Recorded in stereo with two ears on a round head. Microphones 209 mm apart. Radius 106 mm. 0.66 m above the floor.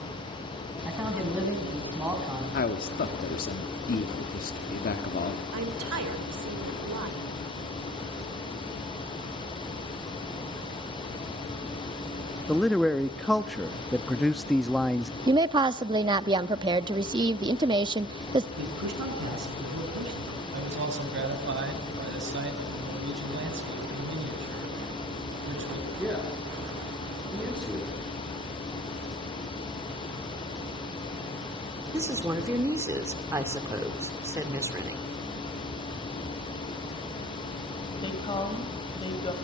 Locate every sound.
0.8 s a man speaking: 10° right (ahead or behind), 5.5 m
2.5 s a man speaking: 40° left (ahead or behind), 1.3 m
5.5 s a woman speaking: 70° right (ahead or behind), 3.5 m
12.5 s a man speaking: 5° left (ahead or behind), 0.5 m
15.3 s a woman speaking: 20° right (ahead or behind), 0.6 m
18.6 s a man speaking: 75° right (ahead or behind), 6 m
20.5 s a man speaking: 55° right (ahead or behind), 4 m
26.0 s a man speaking: 5° left (ahead or behind), 9 m
31.9 s a woman speaking: 10° right (ahead or behind), 1.8 m
38.0 s a woman speaking: 20° left (ahead or behind), 3 m